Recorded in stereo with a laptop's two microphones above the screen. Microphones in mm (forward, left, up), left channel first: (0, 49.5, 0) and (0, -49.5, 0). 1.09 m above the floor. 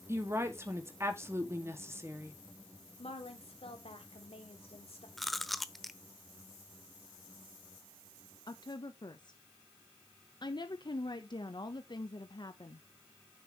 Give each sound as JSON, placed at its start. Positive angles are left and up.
{"t": 0.1, "sound": "a woman speaking", "side_deg": -25, "distance_m": 2.5}
{"t": 3.0, "sound": "a woman speaking", "side_deg": 80, "distance_m": 3.0}
{"t": 5.2, "sound": "chewing", "side_deg": 0, "distance_m": 0.9}
{"t": 8.5, "sound": "a woman speaking", "side_deg": 50, "distance_m": 1.1}